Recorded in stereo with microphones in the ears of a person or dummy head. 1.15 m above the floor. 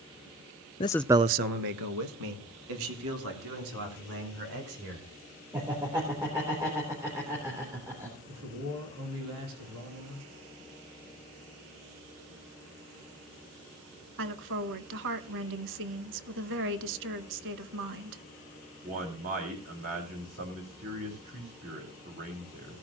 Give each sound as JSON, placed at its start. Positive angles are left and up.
{"t": 0.8, "sound": "a man speaking", "side_deg": 30, "distance_m": 0.5}
{"t": 5.5, "sound": "laughter", "side_deg": -20, "distance_m": 3.5}
{"t": 8.3, "sound": "a man speaking", "side_deg": -85, "distance_m": 3.5}
{"t": 14.2, "sound": "a woman speaking", "side_deg": -70, "distance_m": 0.9}
{"t": 18.8, "sound": "a man speaking", "side_deg": -45, "distance_m": 4.5}